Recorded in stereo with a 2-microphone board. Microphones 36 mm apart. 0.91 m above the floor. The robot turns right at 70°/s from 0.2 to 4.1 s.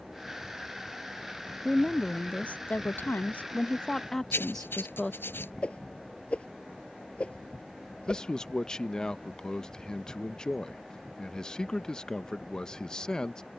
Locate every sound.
1.6 s a woman speaking: 5° right; by 5.2 s 170° left
4.3 s writing: 80° left
5.6 s a whoosh: 35° left (ahead or behind)
8.1 s a man speaking: 20° left (ahead or behind)